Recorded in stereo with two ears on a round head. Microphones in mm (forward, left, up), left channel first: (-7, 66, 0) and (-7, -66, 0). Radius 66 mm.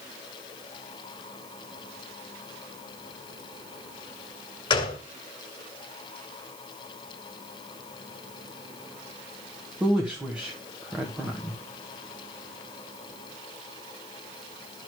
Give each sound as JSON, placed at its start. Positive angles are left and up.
{"t": 4.7, "sound": "a gunshot", "side_deg": 30, "distance_m": 2.0}
{"t": 9.8, "sound": "a woman speaking", "side_deg": -10, "distance_m": 1.2}